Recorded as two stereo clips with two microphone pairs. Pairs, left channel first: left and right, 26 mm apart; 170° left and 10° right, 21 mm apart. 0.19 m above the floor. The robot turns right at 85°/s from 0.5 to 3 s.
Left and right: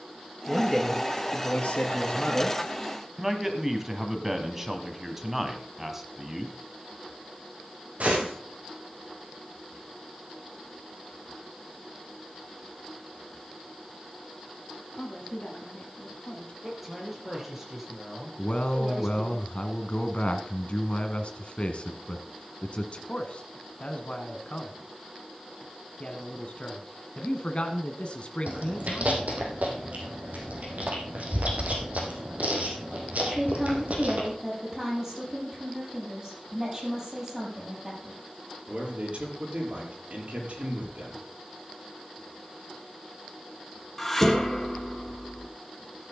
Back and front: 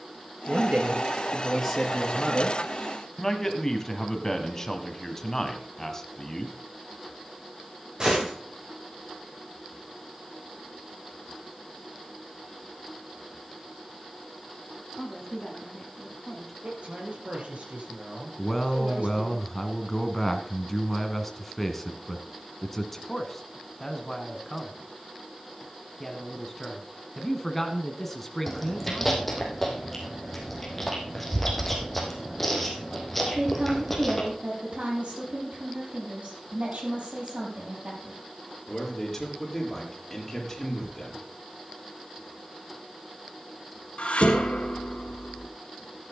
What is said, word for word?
One day, the boy said to his mother, "Can I get leave to have a bed and shelter here tonight?" asked the youth. But time is precious just now. Well, well, I will go back and do my best to face it, but it's a... Of course, that is why I have come. He added a little stern. Have you forgotten that this is spring cleaning time? She had come to feel that the time was slipping between her fingers, and that she must say something effective. However, they took what they liked and kept him with them.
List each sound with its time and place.
0.5 s a man speaking: 15° right, 3.5 m; by 2.6 s 165° left, 3.5 m
3.2 s a man speaking: 160° right, 1.7 m
8.0 s a gunshot: 70° right, 6.5 m
15.0 s a woman speaking: 85° left, 2 m
16.6 s a man speaking: 15° right, 4 m
18.4 s a man speaking: 90° left, 1.7 m
23.1 s a man speaking: 90° left, 1.4 m
28.5 s chewing: 110° right, 3.5 m
33.3 s a woman speaking: 20° right, 7 m
38.7 s a man speaking: 120° right, 5.5 m
44.0 s dishes clattering: 165° left, 1.8 m